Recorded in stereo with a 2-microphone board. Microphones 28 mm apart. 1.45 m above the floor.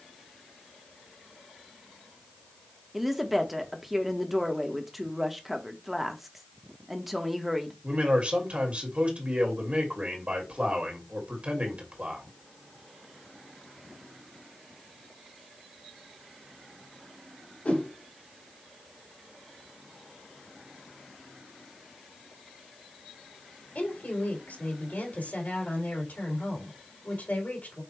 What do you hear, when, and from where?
2.9 s a woman speaking: 5° right (ahead or behind), 0.9 m
7.8 s a man speaking: 45° right (ahead or behind), 1.6 m
17.6 s a whoosh: 65° left (ahead or behind), 2.5 m
23.8 s a woman speaking: 85° left, 3 m